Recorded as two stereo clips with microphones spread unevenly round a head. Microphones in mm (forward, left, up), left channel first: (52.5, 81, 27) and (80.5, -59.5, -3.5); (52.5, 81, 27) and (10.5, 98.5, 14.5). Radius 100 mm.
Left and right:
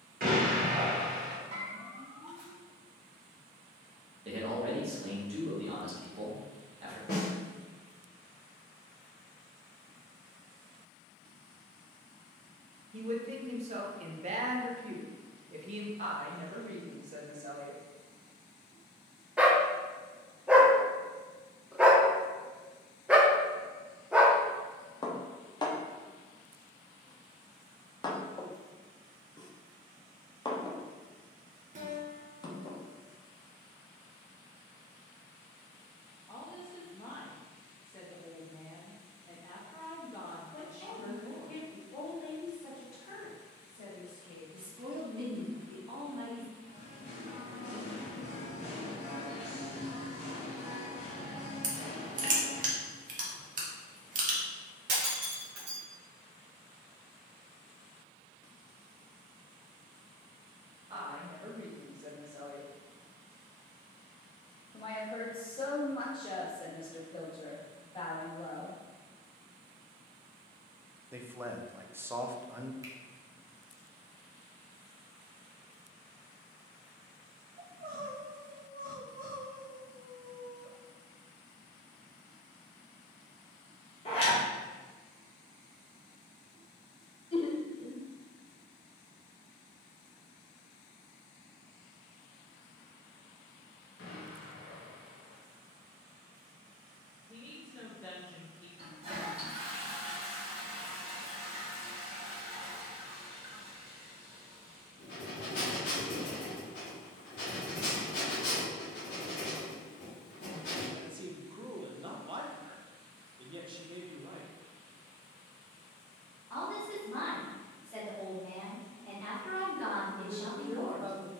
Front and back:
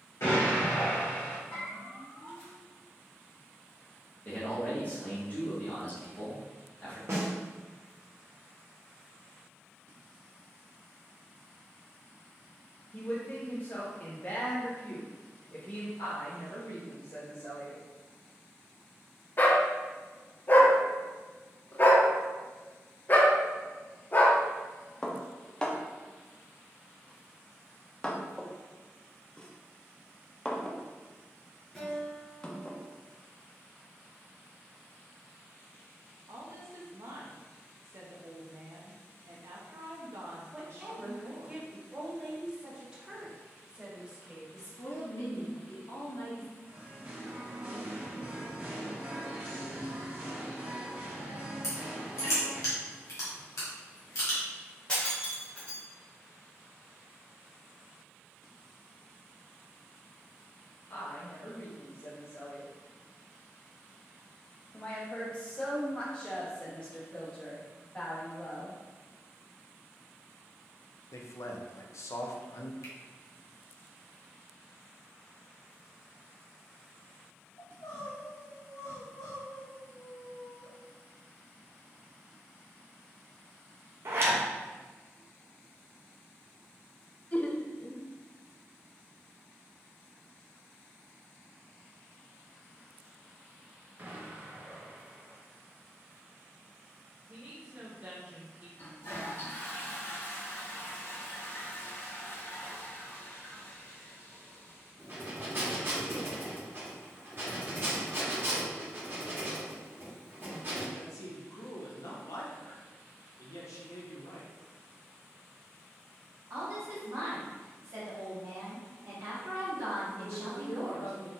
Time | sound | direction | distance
0.2 | an explosion | 60° right | 1.7 m
1.5 | a bell | 95° right | 1.2 m
4.2 | a man speaking | 95° right | 1.3 m
7.1 | a snare drum | 135° left | 1.4 m
12.9 | a man speaking | 95° right | 0.7 m
16.0 | a woman speaking | 65° right | 1.2 m
19.4 | a dog barking | 10° left | 0.7 m
25.0 | dishes clattering | 45° left | 0.8 m
31.8 | a guitar | 75° right | 0.8 m
36.3 | a woman speaking | straight behind | 0.7 m
40.5 | a woman speaking | 85° left | 1.7 m
44.5 | a woman speaking | 25° right | 1.6 m
46.6 | singing | 105° left | 1.7 m
51.6 | crushing | 45° right | 1.0 m
54.9 | breaking glass | 95° right | 1.0 m
60.9 | a woman speaking | 30° right | 1.0 m
64.7 | a woman speaking | 45° left | 1.0 m
71.1 | a man speaking | 15° right | 0.6 m
72.8 | a finger snap | 25° right | 0.8 m
77.6 | crying | 60° right | 0.6 m
84.0 | a zipper | 170° left | 0.8 m
87.3 | laughter | 45° left | 0.7 m
94.0 | an explosion | 125° left | 0.9 m
97.3 | a woman speaking | 170° right | 0.7 m
98.8 | a toilet flushing | 25° right | 1.7 m
105.0 | breathing | 115° left | 1.6 m
110.9 | a man speaking | 35° right | 0.7 m
116.5 | a woman speaking | 175° right | 1.5 m
120.2 | a woman speaking | 10° right | 0.7 m